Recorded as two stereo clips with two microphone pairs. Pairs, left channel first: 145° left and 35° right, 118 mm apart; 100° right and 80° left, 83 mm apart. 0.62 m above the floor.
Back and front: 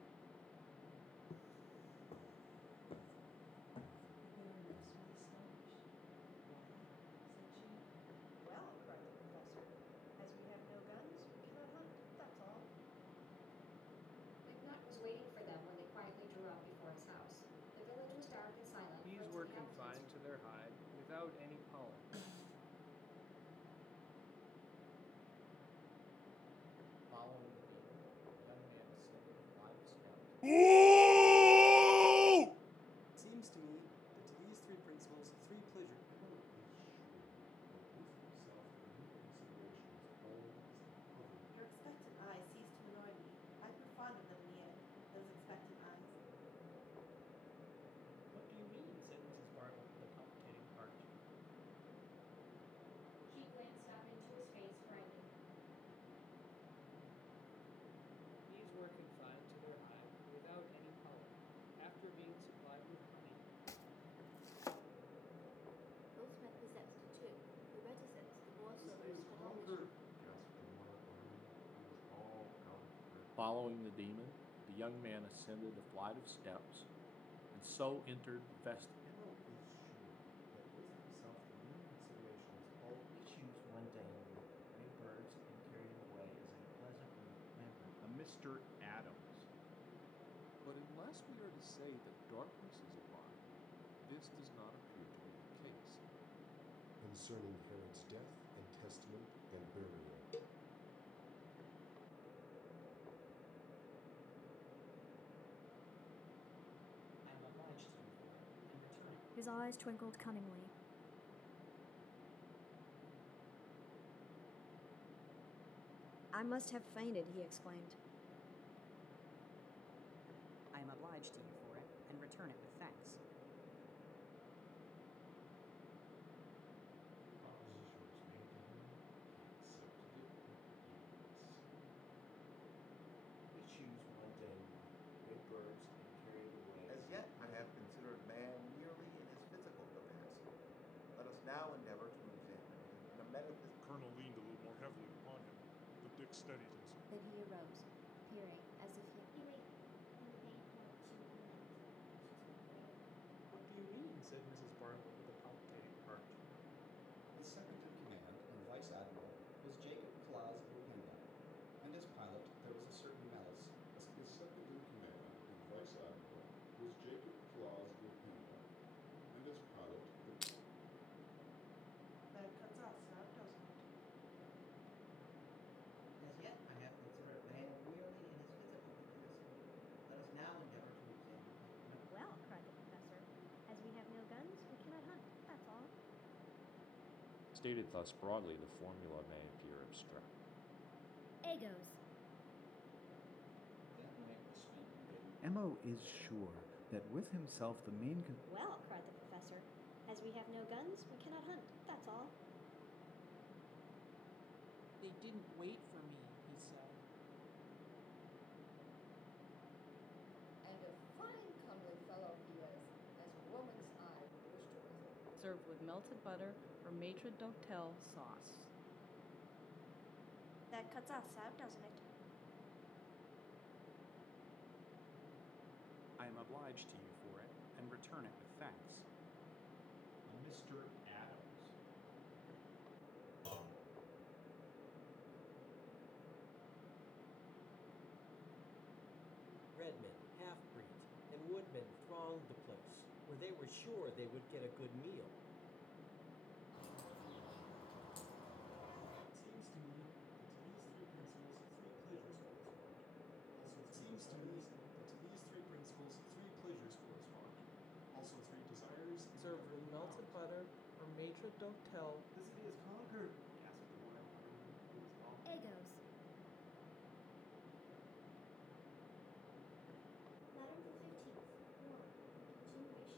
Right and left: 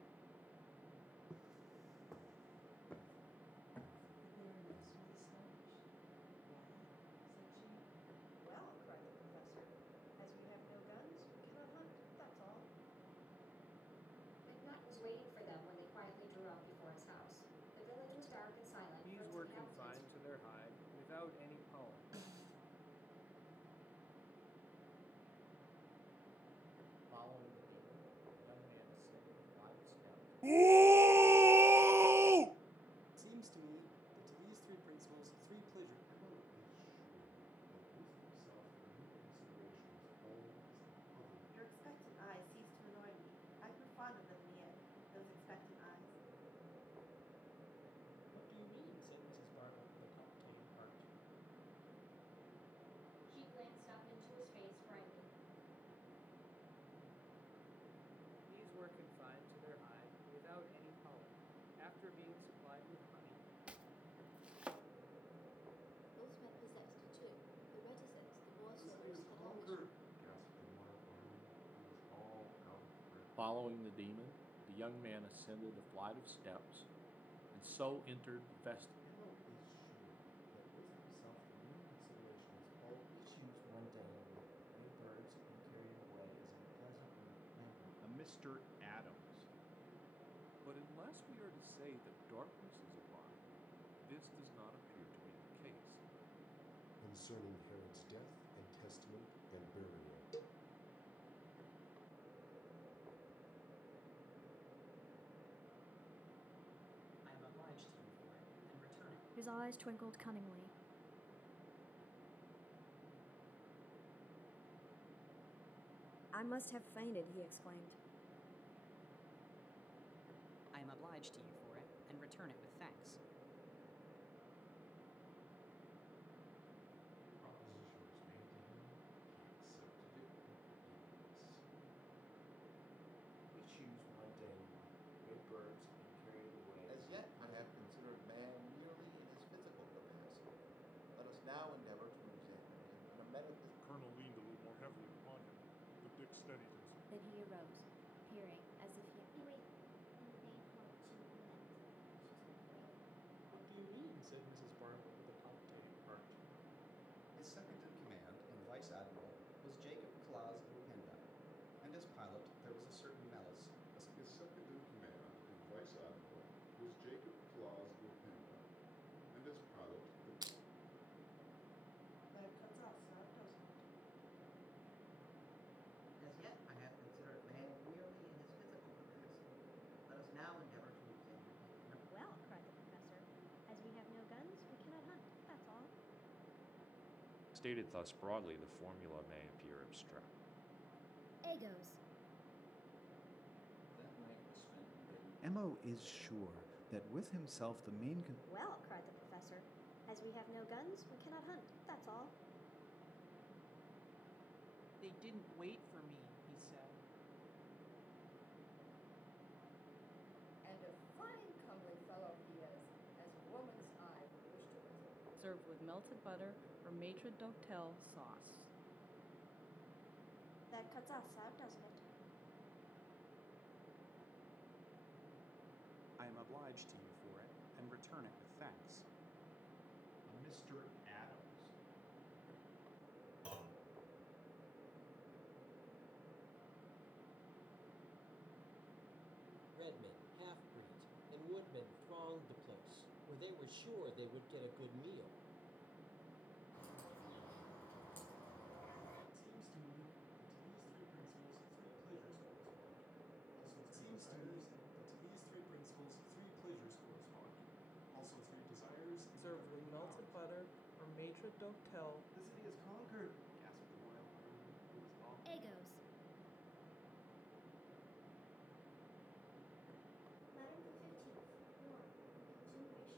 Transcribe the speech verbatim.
Well, cried the professor, as we have no guns, we cannot hunt, that's all. McNutt was waiting for them when they quietly drew up before his house. The village was dark and silent. These were confined to their hide, without any pollen. Following the gate, the young man was standing in wide squad. It seems to me that to these three principles, three pleasures. Your expectant eyes cease to annoy me. I grew fond of them in the end, those expectant eyes. What do you mean? Said Missus Bartlett with a complicated heart. She glanced up into his face brightly. These were confined to their hive without any pollen, after being supplied with honey. Those men possessed, too, the reticence the war soldiers had always. Following the demon, the young man ascended a flight of steps, and so entered the vestibule. One day, many birds and carried away as a pleasant memory. A Mister Adams. But unless we are to say that darkness is upon him, this does not appear to be the case. Concerning Herod's death and testament and burial. I am obliged to you for it. In return. His eyes twinkled cunningly. I must have fainted, he exclaimed. I am obliged to you for it, and return it with thanks. We choose one day, great birds and carry it away. As yet, I have considered man merely in his physical capacity. Let us now endeavor to examine him in a medical. The colonel leaned a little more heavily upon him. But Dick steadied himself. Then he arose, peering as if he... What do you mean? Said Missus Bartlett with a complicated heart. His second in command and vice admiral was Jacob Claus of Rapenda, and as pilot there was a certain Melis. His second in command and vice admiral was Jacob Claus of Rapenda, and as pilot the... That cuts off, sir, doesn't it? As yet, I have considered man merely in his physical capacity. Let us now endeavor to examine him. Well, cried the professor, as we have no guns, we cannot hunt, that's all. Stated thus broadly, the formula may appear abstract. Egos. Emo is sure that with himself the main... Con- well, cried the professor, as we have no guns, we cannot hunt, that's all. They didn't wait for me, he said. And a fine comely fellow he is, as a woman's eye would wish to visit. Served with melted butter or maitre d'hotel sauce. That cuts us out, doesn't it? I am obliged to you for it, and return it with thanks. Mister Adams. Redmen, half-breeds, and woodmen thronged the place, where they were sure they would get a good meal. It seems to me that to these three principles, three pleasures correspond. Also, it seems to me that to these three principles, three pleasures correspond. Also, three desires. Served with melted butter or maitre d'hotel. The city is conquered. Gasped the wild one. Egos. Madam the fifteenth, war, continuation.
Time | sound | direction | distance
1.3 | footsteps | 155° left | 1.4 m
4.2 | a woman speaking | 155° right | 6.5 m
8.4 | a woman speaking | 150° right | 4 m
14.4 | a woman speaking | 155° right | 8.5 m
19.0 | a man speaking | 100° right | 1.0 m
22.1 | a snare drum | 30° left | 4.5 m
27.1 | a man speaking | 25° left | 2 m
30.4 | a scream | 45° left | 0.8 m
33.2 | a man speaking | 95° left | 1.7 m
36.1 | a man speaking | 5° left | 5.5 m
41.5 | a woman speaking | 175° right | 4.5 m
48.3 | a man speaking | 110° right | 2.5 m
53.3 | a woman speaking | 155° left | 5 m
58.5 | a man speaking | 140° left | 1.5 m
63.7 | chopping | 135° left | 0.8 m
66.2 | a woman speaking | 105° right | 2.5 m
68.8 | a man speaking | 155° right | 8 m
73.4 | a man speaking | 30° left | 0.9 m
79.0 | a man speaking | 95° right | 2.0 m
83.1 | a man speaking | 45° left | 3.5 m
88.0 | a man speaking | 20° left | 0.8 m
90.7 | a man speaking | 125° left | 0.6 m
97.0 | a man speaking | 80° right | 2 m
100.3 | a cowbell | 140° right | 0.9 m
107.2 | a man speaking | 165° left | 8 m
109.4 | a woman speaking | 110° left | 0.6 m
116.3 | a woman speaking | 135° right | 0.6 m
120.7 | a man speaking | 15° right | 0.6 m
127.4 | a man speaking | 20° right | 4 m
133.5 | a man speaking | 160° left | 7 m
136.9 | a man speaking | 80° left | 2 m
143.8 | a man speaking | 125° right | 0.8 m
147.1 | a woman speaking | 20° left | 1.4 m
149.3 | a woman speaking | 170° left | 6.5 m
153.5 | a man speaking | 85° left | 2 m
157.4 | a man speaking | 5° right | 4 m
164.2 | a man speaking | 175° right | 7.5 m
170.4 | crushing | 65° left | 1.4 m
172.3 | a woman speaking | 125° right | 4 m
176.2 | a man speaking | 155° left | 7.5 m
182.1 | a woman speaking | 150° right | 0.7 m
187.6 | a man speaking | 165° left | 0.7 m
191.4 | a woman speaking | 80° left | 0.7 m
193.9 | a man speaking | 35° right | 5.5 m
195.4 | a man speaking | straight ahead | 0.6 m
198.5 | a woman speaking | 60° right | 1.5 m
205.0 | a woman speaking | 5° left | 1.1 m
210.6 | a woman speaking | 165° right | 3 m
215.4 | a woman speaking | 35° left | 0.7 m
220.7 | a woman speaking | 125° right | 1.7 m
226.2 | a man speaking | 35° left | 0.9 m
230.3 | a man speaking | 5° right | 4.5 m
233.4 | a clunk | 5° left | 2.5 m
239.8 | a man speaking | 80° left | 1.6 m
246.7 | a bird | 165° right | 5.5 m
249.3 | a man speaking | 160° left | 7 m
253.9 | a man speaking | 160° right | 5 m
259.4 | a woman speaking | 155° right | 1.6 m
262.3 | a man speaking | 20° right | 5 m
265.4 | a woman speaking | 170° left | 0.8 m
270.5 | a woman speaking | 175° right | 3.5 m